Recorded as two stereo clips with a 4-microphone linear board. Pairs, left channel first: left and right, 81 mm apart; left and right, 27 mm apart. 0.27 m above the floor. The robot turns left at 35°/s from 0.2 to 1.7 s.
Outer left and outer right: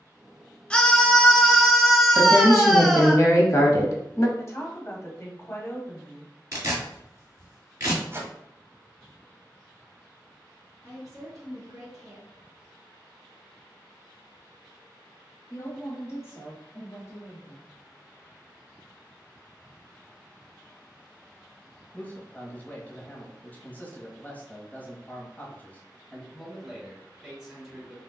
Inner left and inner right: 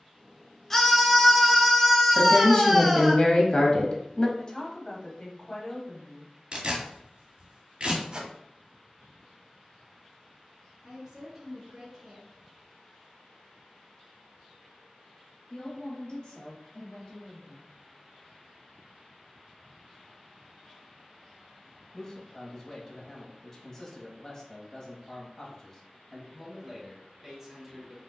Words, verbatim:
But then she had been very guarded. Not They talk about the thing quite openly. I observed him with great care. The old woman did so and went away again. Yusuf found his way to the hamlet, which consisted of less than a dozen farm cottages, and a moment later Bates entered with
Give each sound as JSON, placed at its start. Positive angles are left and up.
{"t": 0.7, "sound": "a scream", "side_deg": 15, "distance_m": 0.9}
{"t": 2.1, "sound": "a woman speaking", "side_deg": 40, "distance_m": 1.2}
{"t": 4.4, "sound": "a woman speaking", "side_deg": 35, "distance_m": 1.2}
{"t": 6.5, "sound": "tearing paper", "side_deg": -40, "distance_m": 2.5}
{"t": 8.1, "sound": "a whoosh", "side_deg": -30, "distance_m": 1.0}
{"t": 10.8, "sound": "a woman speaking", "side_deg": 0, "distance_m": 2.0}
{"t": 15.5, "sound": "a woman speaking", "side_deg": 40, "distance_m": 1.3}
{"t": 21.9, "sound": "a man speaking", "side_deg": 20, "distance_m": 1.1}
{"t": 26.3, "sound": "a man speaking", "side_deg": -5, "distance_m": 2.0}